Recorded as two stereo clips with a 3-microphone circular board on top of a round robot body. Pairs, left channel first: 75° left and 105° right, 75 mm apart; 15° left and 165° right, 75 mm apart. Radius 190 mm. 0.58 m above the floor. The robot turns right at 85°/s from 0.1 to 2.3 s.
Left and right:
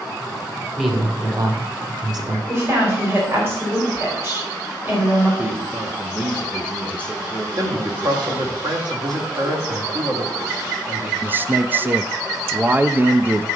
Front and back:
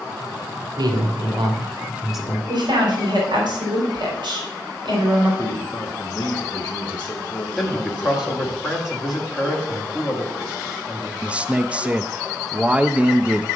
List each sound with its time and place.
0.8 s a man speaking: 165° left, 1.8 m; by 2.4 s 65° right, 1.8 m
2.5 s a woman speaking: 165° right, 3 m
5.4 s a man speaking: 35° right, 1.2 m
7.6 s a man speaking: 80° right, 1.6 m
11.2 s a man speaking: 115° right, 0.6 m